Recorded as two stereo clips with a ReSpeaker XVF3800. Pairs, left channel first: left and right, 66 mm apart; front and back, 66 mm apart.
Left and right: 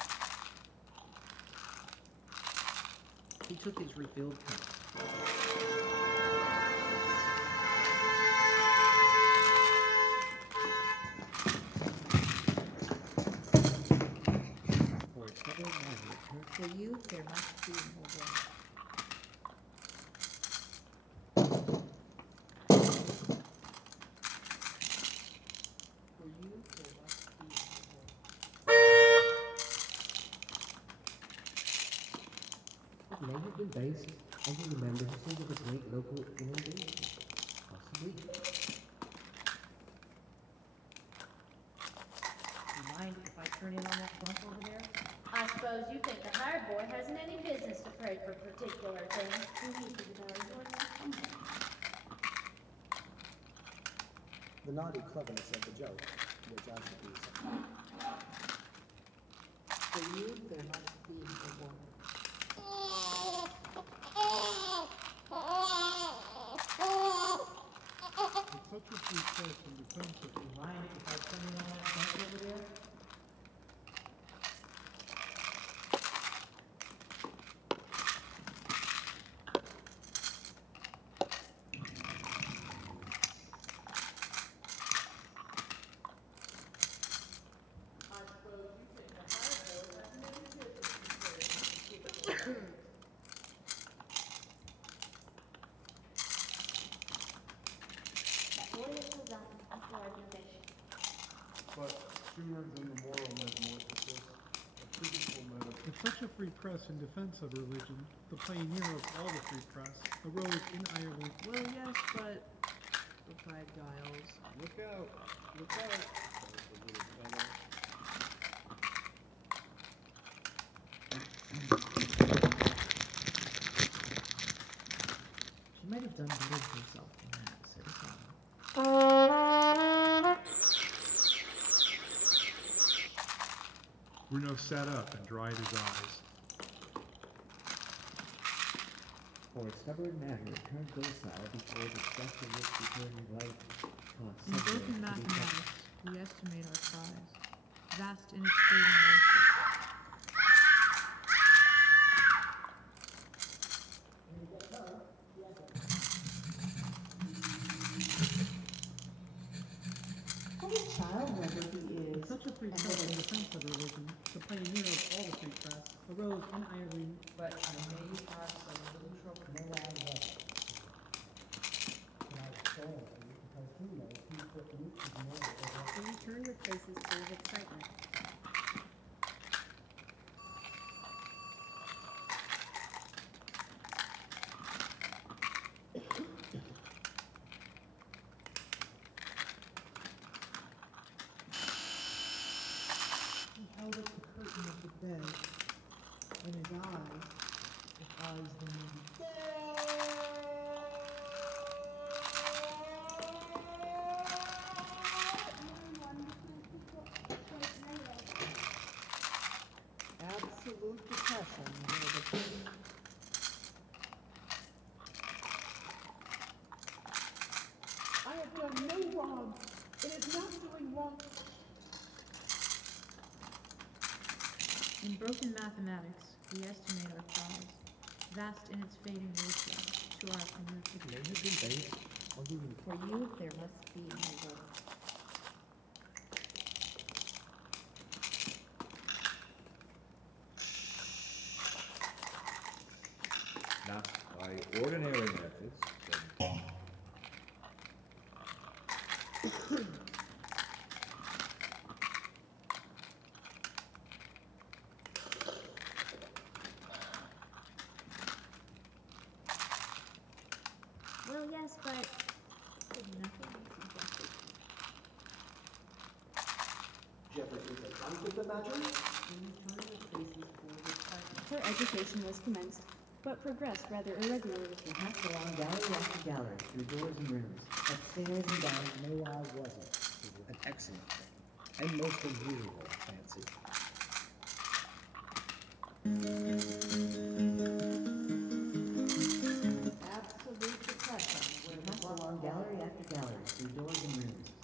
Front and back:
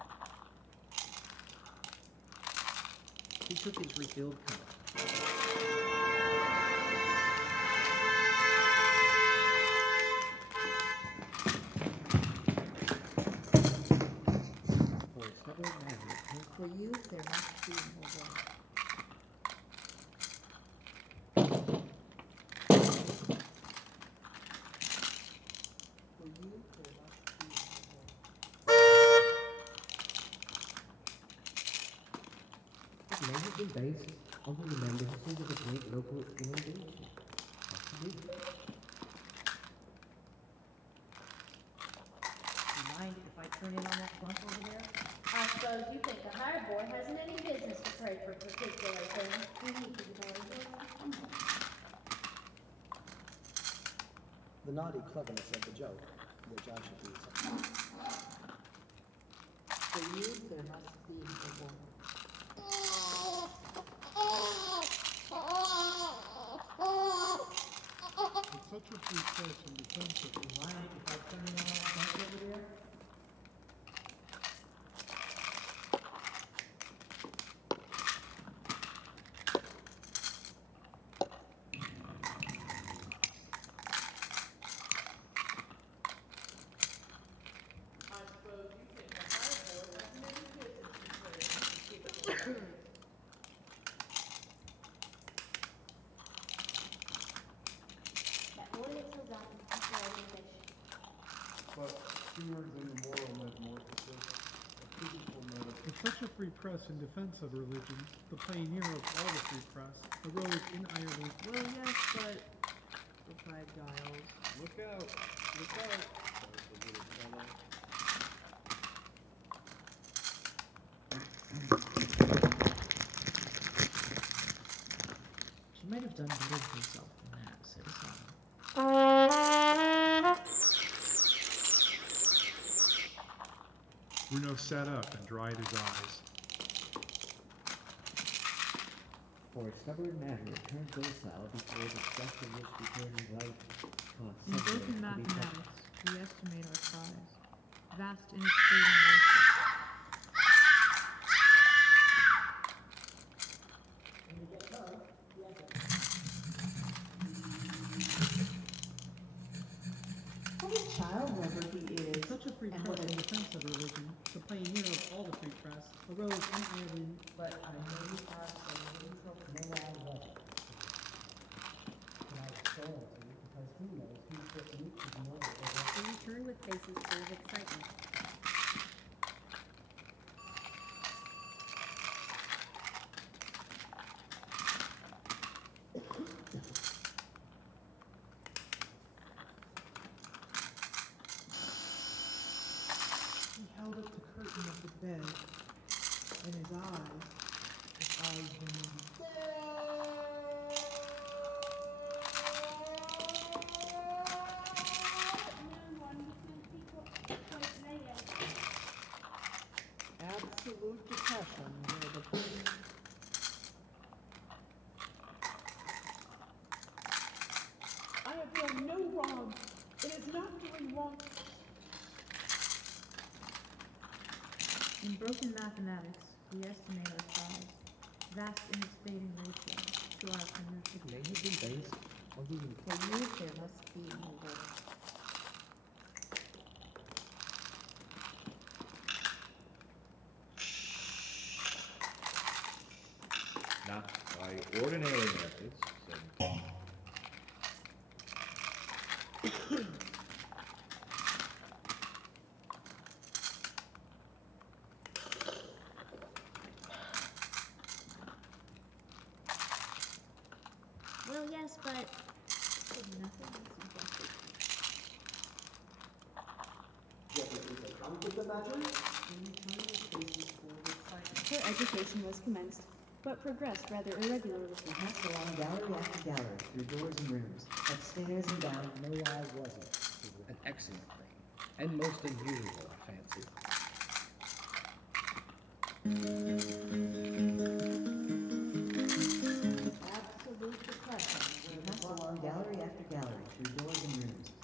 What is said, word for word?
He took his refilled cup. Poured several measures. For you, there must be no way. It may have been based on the remembrances of a great local inundation. Possibly. Do you mind if I turn in on that bump over there? I suppose you think the hired boy hasn't any business to pray for particular things. Mister DeBarry, what's the tumble? The naughty cleverness of the joke, which I should be accepted. For you, there must be no war. With such a free choice in return for... Do you mind if I turn in on that bump over there? I suppose you think the hired boy hasn't any business to pray for particular things. That royal forgotten Florida fish. But sooner than the moral metamorphosis, a physical metaphor. With such a free press in defense of religion, the pioneer of all the free press arose in Ireland. Well, yes, but... replied Giles. Look out! Look out! Cried the little fellow. She might have done better with herself than that, said his father. Bruno sat up and dried his eyes. For a stubborn matter, it turned docile before the stress of this returning life caused In broken mathematics, we estimate our size. Vast inexpedient nature. When you get home, yes. What a child lover he is. Such a free press in defense of religion, the pioneer of all the free press, arose in Ireland. But I may have some little trouble. May I never, but I scorn to, because he knows he's put Nietzsche's murder over. He returned with faces full of excitement. He held up the curtain of the bed, and his eyes, if eyes were maybe... Absolute depression where the... I have done no wrong. It is not doing wrong. In broken mathematics, we estimate our size, vast in its fading ratio to our community. It may have been based on the... For you, there must be no war. Not by ordinary methods, said... Well, yes, but... said nothing I suggested. Jefferson succumbed to the matter? He returned with faces full of excitement. Her education was commenced, but progressed rather irregularly. We passed along gallery after gallery, through doors and rooms, upstairs and down. No, I wasn't. An excellent thing, and most unusual, I fancy. Absolute depression. We passed along gallery after gallery, through doors and rooms,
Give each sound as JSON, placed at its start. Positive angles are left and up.
{"t": 3.5, "sound": "a man speaking", "azimuth_deg": 60, "distance_m": 1.7}
{"t": 5.0, "sound": "a car horn", "azimuth_deg": 75, "distance_m": 6.5}
{"t": 11.0, "sound": "running footsteps", "azimuth_deg": 105, "distance_m": 2.0}
{"t": 15.2, "sound": "a man speaking", "azimuth_deg": -50, "distance_m": 2.5}
{"t": 16.6, "sound": "a woman speaking", "azimuth_deg": 0, "distance_m": 2.5}
{"t": 21.4, "sound": "a thud", "azimuth_deg": 115, "distance_m": 0.6}
{"t": 26.2, "sound": "a woman speaking", "azimuth_deg": 25, "distance_m": 3.0}
{"t": 28.7, "sound": "a car horn", "azimuth_deg": -25, "distance_m": 3.5}
{"t": 33.1, "sound": "a man speaking", "azimuth_deg": -40, "distance_m": 3.5}
{"t": 38.3, "sound": "a cowbell", "azimuth_deg": 45, "distance_m": 9.0}
{"t": 42.8, "sound": "a man speaking", "azimuth_deg": -40, "distance_m": 2.5}
{"t": 45.3, "sound": "a woman speaking", "azimuth_deg": 0, "distance_m": 6.0}
{"t": 49.6, "sound": "a woman speaking", "azimuth_deg": 10, "distance_m": 9.5}
{"t": 54.6, "sound": "a man speaking", "azimuth_deg": -105, "distance_m": 3.0}
{"t": 57.4, "sound": "sawing", "azimuth_deg": -30, "distance_m": 2.5}
{"t": 59.9, "sound": "a woman speaking", "azimuth_deg": -45, "distance_m": 5.0}
{"t": 62.6, "sound": "a baby crying", "azimuth_deg": 15, "distance_m": 1.5}
{"t": 68.5, "sound": "a man speaking", "azimuth_deg": -115, "distance_m": 2.0}
{"t": 70.4, "sound": "a man speaking", "azimuth_deg": 5, "distance_m": 6.5}
{"t": 75.9, "sound": "chopping", "azimuth_deg": -10, "distance_m": 0.7}
{"t": 81.7, "sound": "dripping", "azimuth_deg": 130, "distance_m": 0.8}
{"t": 83.2, "sound": "scissors", "azimuth_deg": 120, "distance_m": 0.6}
{"t": 88.1, "sound": "a woman speaking", "azimuth_deg": 80, "distance_m": 7.0}
{"t": 92.0, "sound": "a sneeze", "azimuth_deg": -35, "distance_m": 1.5}
{"t": 98.5, "sound": "a woman speaking", "azimuth_deg": 15, "distance_m": 7.0}
{"t": 101.8, "sound": "a man speaking", "azimuth_deg": 10, "distance_m": 6.0}
{"t": 105.8, "sound": "a man speaking", "azimuth_deg": 40, "distance_m": 1.4}
{"t": 111.4, "sound": "a woman speaking", "azimuth_deg": -30, "distance_m": 1.2}
{"t": 114.5, "sound": "a man speaking", "azimuth_deg": -50, "distance_m": 2.0}
{"t": 121.1, "sound": "chewing", "azimuth_deg": 170, "distance_m": 0.6}
{"t": 125.8, "sound": "a man speaking", "azimuth_deg": 65, "distance_m": 2.0}
{"t": 128.8, "sound": "a trumpet", "azimuth_deg": 75, "distance_m": 0.7}
{"t": 130.4, "sound": "an alarm", "azimuth_deg": -145, "distance_m": 1.0}
{"t": 134.3, "sound": "a man speaking", "azimuth_deg": 60, "distance_m": 1.4}
{"t": 139.6, "sound": "a man speaking", "azimuth_deg": 50, "distance_m": 2.5}
{"t": 144.5, "sound": "a woman speaking", "azimuth_deg": -25, "distance_m": 1.1}
{"t": 148.4, "sound": "a scream", "azimuth_deg": -95, "distance_m": 1.9}
{"t": 154.3, "sound": "a man speaking", "azimuth_deg": 50, "distance_m": 7.5}
{"t": 155.8, "sound": "writing", "azimuth_deg": -155, "distance_m": 2.5}
{"t": 160.6, "sound": "a woman speaking", "azimuth_deg": 75, "distance_m": 6.5}
{"t": 162.1, "sound": "a man speaking", "azimuth_deg": 60, "distance_m": 1.9}
{"t": 167.4, "sound": "a woman speaking", "azimuth_deg": -5, "distance_m": 9.0}
{"t": 169.5, "sound": "a man speaking", "azimuth_deg": 140, "distance_m": 3.5}
{"t": 175.9, "sound": "a woman speaking", "azimuth_deg": -60, "distance_m": 1.4}
{"t": 180.4, "sound": "a phone ringing", "azimuth_deg": 80, "distance_m": 8.0}
{"t": 185.9, "sound": "a cough", "azimuth_deg": 15, "distance_m": 3.0}
{"t": 191.5, "sound": "a bell", "azimuth_deg": 0, "distance_m": 0.8}
{"t": 193.6, "sound": "a woman speaking", "azimuth_deg": 95, "distance_m": 5.5}
{"t": 199.2, "sound": "a shout", "azimuth_deg": -30, "distance_m": 5.0}
{"t": 205.5, "sound": "a child speaking", "azimuth_deg": 65, "distance_m": 2.5}
{"t": 210.2, "sound": "a woman speaking", "azimuth_deg": -130, "distance_m": 2.5}
{"t": 212.3, "sound": "a snare drum", "azimuth_deg": 5, "distance_m": 4.5}
{"t": 218.2, "sound": "a woman speaking", "azimuth_deg": -60, "distance_m": 3.5}
{"t": 221.3, "sound": "a dropped coin", "azimuth_deg": 110, "distance_m": 5.5}
{"t": 225.0, "sound": "a woman speaking", "azimuth_deg": 0, "distance_m": 1.8}
{"t": 230.9, "sound": "a man speaking", "azimuth_deg": -150, "distance_m": 2.5}
{"t": 232.8, "sound": "a woman speaking", "azimuth_deg": 150, "distance_m": 3.0}
{"t": 239.1, "sound": "a camera shutter", "azimuth_deg": 80, "distance_m": 8.5}
{"t": 243.8, "sound": "a man speaking", "azimuth_deg": 65, "distance_m": 2.5}
{"t": 246.4, "sound": "a clunk", "azimuth_deg": -135, "distance_m": 1.6}
{"t": 249.4, "sound": "a cough", "azimuth_deg": 80, "distance_m": 2.0}
{"t": 255.2, "sound": "a gasp", "azimuth_deg": -80, "distance_m": 3.0}
{"t": 261.2, "sound": "a woman speaking", "azimuth_deg": 105, "distance_m": 1.4}
{"t": 262.9, "sound": "a woman speaking", "azimuth_deg": 145, "distance_m": 2.5}
{"t": 267.3, "sound": "a man speaking", "azimuth_deg": 10, "distance_m": 9.5}
{"t": 269.3, "sound": "a woman speaking", "azimuth_deg": 145, "distance_m": 3.5}
{"t": 271.5, "sound": "a woman speaking", "azimuth_deg": -135, "distance_m": 2.5}
{"t": 274.9, "sound": "a man speaking", "azimuth_deg": 30, "distance_m": 5.0}
{"t": 278.9, "sound": "a man speaking", "azimuth_deg": 85, "distance_m": 2.0}
{"t": 280.5, "sound": "a man speaking", "azimuth_deg": -120, "distance_m": 2.0}
{"t": 286.1, "sound": "a guitar", "azimuth_deg": 140, "distance_m": 1.5}
{"t": 290.0, "sound": "a woman speaking", "azimuth_deg": 5, "distance_m": 4.0}
{"t": 291.7, "sound": "a man speaking", "azimuth_deg": 35, "distance_m": 5.0}